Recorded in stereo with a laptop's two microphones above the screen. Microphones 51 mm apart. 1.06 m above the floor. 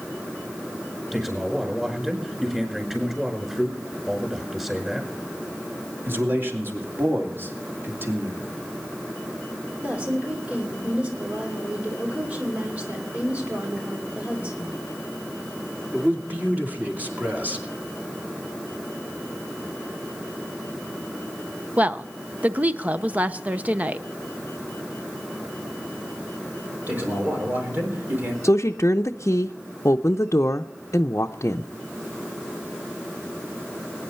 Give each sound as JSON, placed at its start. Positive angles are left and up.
{"t": 1.1, "sound": "a man speaking", "side_deg": -10, "distance_m": 5.0}
{"t": 6.0, "sound": "a man speaking", "side_deg": -45, "distance_m": 3.0}
{"t": 9.8, "sound": "a woman speaking", "side_deg": -30, "distance_m": 3.0}
{"t": 15.9, "sound": "a man speaking", "side_deg": -35, "distance_m": 2.5}
{"t": 21.8, "sound": "a woman speaking", "side_deg": -30, "distance_m": 0.5}
{"t": 26.9, "sound": "a man speaking", "side_deg": -40, "distance_m": 3.5}
{"t": 28.4, "sound": "a woman speaking", "side_deg": 65, "distance_m": 0.5}